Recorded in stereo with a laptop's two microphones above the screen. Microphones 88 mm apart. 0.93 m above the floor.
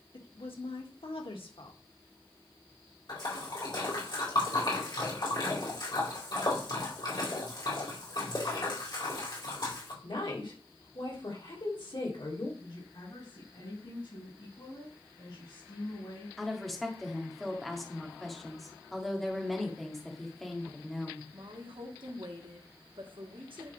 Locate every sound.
0.1 s a woman speaking: 80° left, 1.9 m
3.1 s a splash: 55° left (ahead or behind), 3.5 m
10.0 s a woman speaking: 65° left (ahead or behind), 3 m
12.6 s a woman speaking: 60° left (ahead or behind), 5 m
16.4 s a woman speaking: centre (ahead or behind), 1.7 m
21.3 s a woman speaking: 65° right (ahead or behind), 1.6 m